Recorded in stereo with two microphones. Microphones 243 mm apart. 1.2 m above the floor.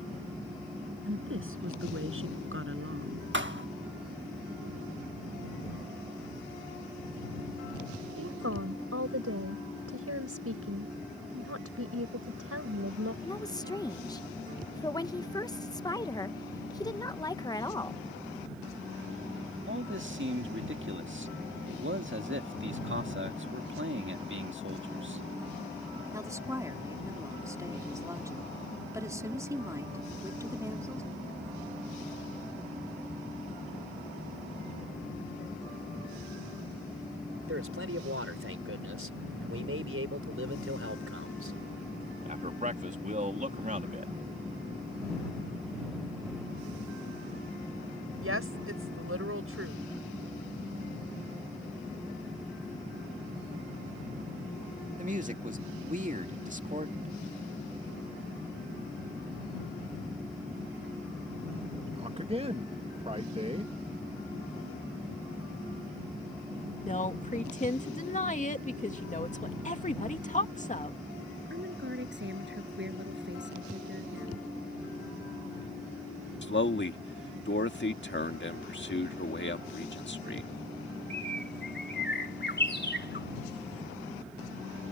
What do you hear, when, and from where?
1.1 s a woman speaking: 55° right (ahead or behind)
3.3 s a thud: 50° right (ahead or behind)
8.2 s a woman speaking: 75° right (ahead or behind)
13.2 s a woman speaking: 15° left (ahead or behind)
19.7 s a man speaking: 50° right (ahead or behind)
26.1 s a woman speaking: 10° right (ahead or behind)
37.5 s a man speaking: 60° right (ahead or behind)
42.2 s a man speaking: 30° right (ahead or behind)
48.2 s a woman speaking: 65° right (ahead or behind)
55.0 s a woman speaking: 30° right (ahead or behind)
61.9 s a man speaking: 25° right (ahead or behind)
66.9 s a woman speaking: 30° left (ahead or behind)
71.5 s a woman speaking: 45° right (ahead or behind)
76.4 s a man speaking: 50° left (ahead or behind)
81.1 s a bird: 45° left (ahead or behind)